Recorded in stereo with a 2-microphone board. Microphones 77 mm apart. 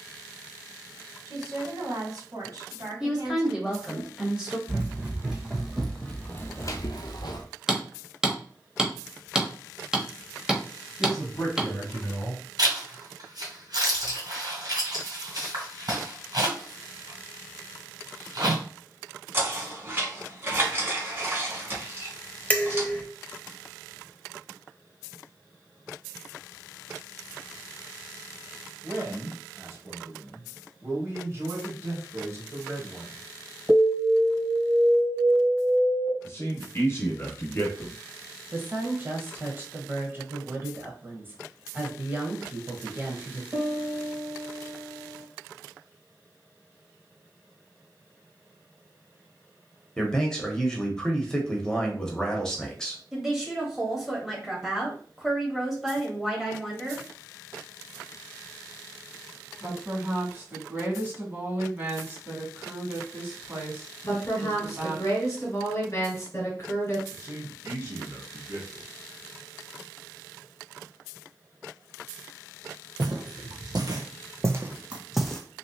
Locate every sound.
1.2 s a woman speaking: 55° right (ahead or behind), 2.0 m
3.0 s a woman speaking: 10° right (ahead or behind), 1.1 m
4.7 s running footsteps: 20° right (ahead or behind), 1.4 m; by 7.4 s 75° left (ahead or behind), 0.7 m
7.7 s hammering: 10° right (ahead or behind), 0.9 m
11.0 s a man speaking: 40° left (ahead or behind), 1.4 m
12.6 s a zipper: 60° right (ahead or behind), 2 m
19.3 s knocking: 30° right (ahead or behind), 1.5 m
22.5 s dishes clattering: 20° left (ahead or behind), 0.6 m
28.8 s a man speaking: 35° right (ahead or behind), 1.6 m
33.7 s an alarm: 30° right (ahead or behind), 2.5 m
36.2 s a man speaking: 35° left (ahead or behind), 1.0 m
38.5 s a woman speaking: 30° right (ahead or behind), 1.1 m
43.5 s a piano: 25° right (ahead or behind), 1.6 m
50.0 s a man speaking: 10° left (ahead or behind), 0.9 m
53.1 s a woman speaking: 5° right (ahead or behind), 1.3 m
59.6 s a woman speaking: 25° right (ahead or behind), 1.8 m
64.0 s a woman speaking: 35° left (ahead or behind), 1.8 m
67.1 s a man speaking: 35° right (ahead or behind), 1.1 m
73.0 s footsteps: 75° right (ahead or behind), 1.1 m; by 75.4 s 10° left (ahead or behind), 0.6 m